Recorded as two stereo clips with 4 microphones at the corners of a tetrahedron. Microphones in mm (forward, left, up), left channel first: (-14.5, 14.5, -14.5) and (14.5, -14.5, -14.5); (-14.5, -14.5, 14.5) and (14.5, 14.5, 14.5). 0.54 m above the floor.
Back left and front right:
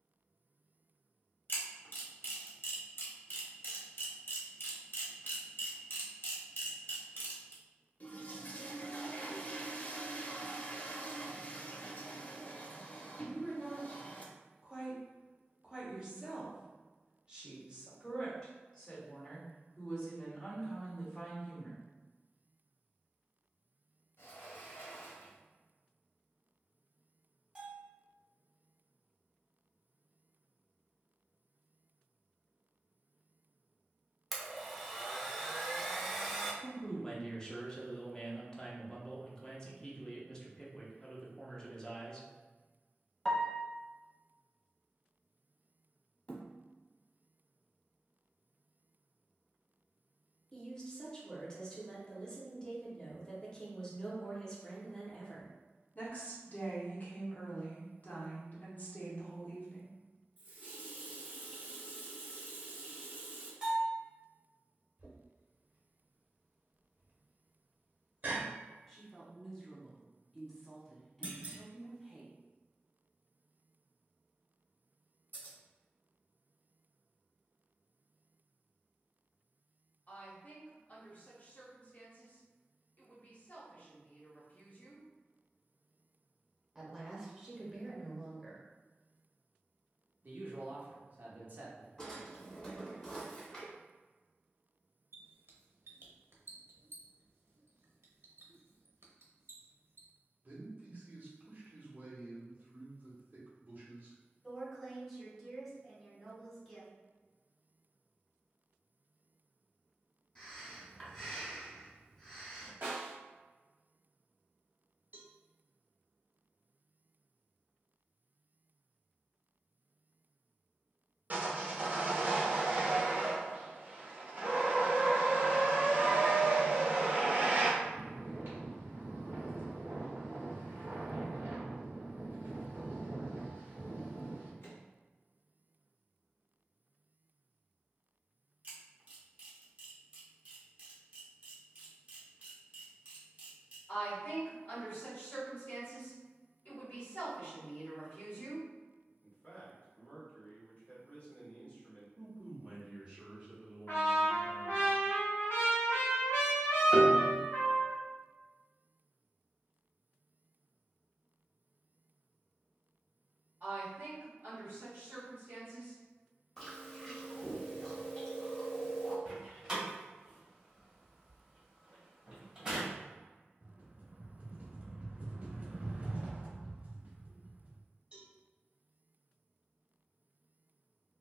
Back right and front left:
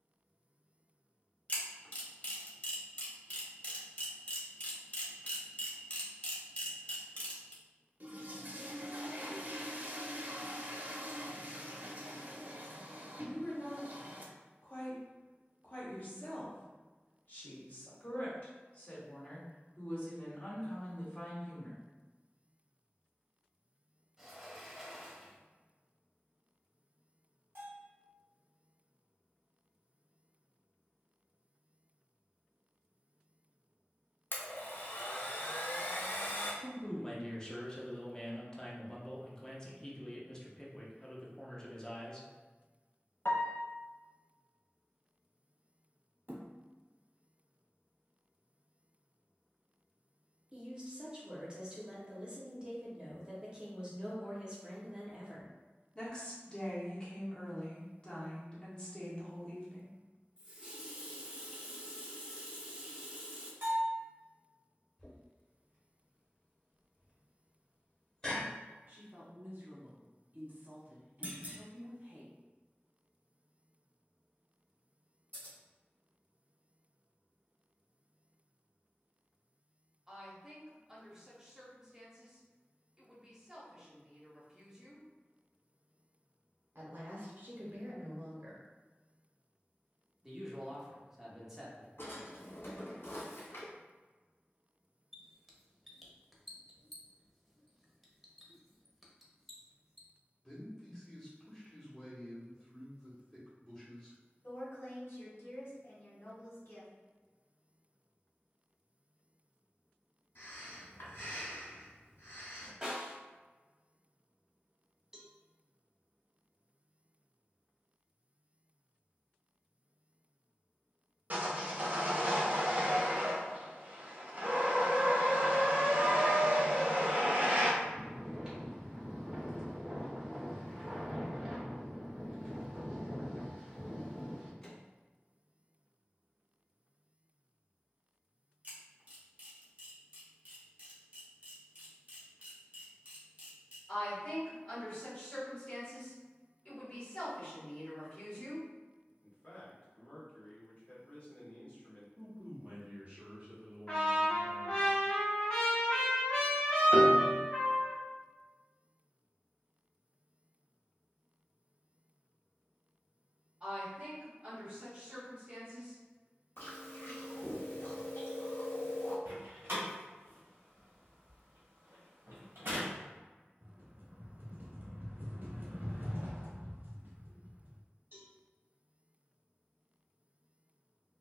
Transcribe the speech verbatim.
You are not quite, quite yourself. She's correct, said Warner, who was in an uncommonly fine humor. My dear sir, said the little man, untying the bundle and glancing eagerly at Mister Pickwick out of the corners of his eyes. He used such words as to let the listening David know that the king was no more his friend than ever. Next day he came early, dined, and stayed the whole evening. She felt miserable, insulted, and choking with hate. I think, under such circumstances, it would be selfish in me to refuse you. At last, she could bear it no longer. The usual offerings have been set. Then Theseus pushed his way in through the thick bushes. Thor claims your dearest and your noblest gift. I think, under such circumstances, it would be selfish in me to refuse you. In fact, the mercury, which had risen in the instrument... Oh, my dear sir, said the little man. I think, under such circumstances...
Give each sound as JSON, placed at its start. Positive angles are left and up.
{"t": 1.5, "sound": "a camera shutter", "azimuth_deg": 170, "distance_m": 0.9}
{"t": 8.0, "sound": "a toilet flushing", "azimuth_deg": 85, "distance_m": 0.5}
{"t": 13.2, "sound": "a woman speaking", "azimuth_deg": -110, "distance_m": 1.2}
{"t": 18.0, "sound": "a woman speaking", "azimuth_deg": -160, "distance_m": 1.9}
{"t": 24.2, "sound": "a sliding door", "azimuth_deg": 125, "distance_m": 0.9}
{"t": 27.6, "sound": "a bell", "azimuth_deg": 20, "distance_m": 1.6}
{"t": 34.3, "sound": "a blender", "azimuth_deg": -130, "distance_m": 0.6}
{"t": 36.6, "sound": "a man speaking", "azimuth_deg": 175, "distance_m": 0.6}
{"t": 43.2, "sound": "a piano", "azimuth_deg": -140, "distance_m": 0.5}
{"t": 46.3, "sound": "a thud", "azimuth_deg": 75, "distance_m": 0.8}
{"t": 50.5, "sound": "a woman speaking", "azimuth_deg": 85, "distance_m": 0.9}
{"t": 56.0, "sound": "a woman speaking", "azimuth_deg": 165, "distance_m": 1.0}
{"t": 60.4, "sound": "a running tap", "azimuth_deg": -15, "distance_m": 0.7}
{"t": 63.6, "sound": "a bell", "azimuth_deg": 30, "distance_m": 1.2}
{"t": 65.0, "sound": "knocking", "azimuth_deg": -70, "distance_m": 1.1}
{"t": 68.9, "sound": "a woman speaking", "azimuth_deg": 60, "distance_m": 1.2}
{"t": 71.2, "sound": "a clunk", "azimuth_deg": 5, "distance_m": 0.5}
{"t": 75.3, "sound": "scissors", "azimuth_deg": 180, "distance_m": 1.7}
{"t": 80.1, "sound": "a woman speaking", "azimuth_deg": 115, "distance_m": 0.9}
{"t": 86.8, "sound": "a woman speaking", "azimuth_deg": 35, "distance_m": 1.1}
{"t": 90.2, "sound": "a man speaking", "azimuth_deg": -35, "distance_m": 0.8}
{"t": 92.0, "sound": "a drawer", "azimuth_deg": -155, "distance_m": 1.8}
{"t": 95.1, "sound": "a squeak", "azimuth_deg": -45, "distance_m": 0.6}
{"t": 100.4, "sound": "a man speaking", "azimuth_deg": -50, "distance_m": 1.1}
{"t": 104.4, "sound": "a woman speaking", "azimuth_deg": -145, "distance_m": 1.8}
{"t": 110.3, "sound": "breathing", "azimuth_deg": -150, "distance_m": 1.4}
{"t": 112.8, "sound": "a snare drum", "azimuth_deg": -35, "distance_m": 1.7}
{"t": 115.1, "sound": "a cowbell", "azimuth_deg": -30, "distance_m": 0.6}
{"t": 121.3, "sound": "sawing", "azimuth_deg": 0, "distance_m": 0.7}
{"t": 127.8, "sound": "snoring", "azimuth_deg": -30, "distance_m": 1.2}
{"t": 134.6, "sound": "a microwave", "azimuth_deg": 155, "distance_m": 1.6}
{"t": 138.6, "sound": "a camera shutter", "azimuth_deg": 0, "distance_m": 1.1}
{"t": 143.9, "sound": "a woman speaking", "azimuth_deg": 160, "distance_m": 1.6}
{"t": 149.2, "sound": "a man speaking", "azimuth_deg": -175, "distance_m": 1.3}
{"t": 152.2, "sound": "a man speaking", "azimuth_deg": 5, "distance_m": 1.0}
{"t": 153.9, "sound": "a trumpet", "azimuth_deg": 160, "distance_m": 1.8}
{"t": 156.9, "sound": "a piano", "azimuth_deg": -10, "distance_m": 0.5}
{"t": 163.6, "sound": "a woman speaking", "azimuth_deg": -15, "distance_m": 1.7}
{"t": 166.6, "sound": "chewing", "azimuth_deg": -150, "distance_m": 1.3}
{"t": 169.2, "sound": "a door slam", "azimuth_deg": 25, "distance_m": 1.5}
{"t": 173.6, "sound": "a rattle", "azimuth_deg": 10, "distance_m": 0.7}
{"t": 178.1, "sound": "a cowbell", "azimuth_deg": 15, "distance_m": 1.7}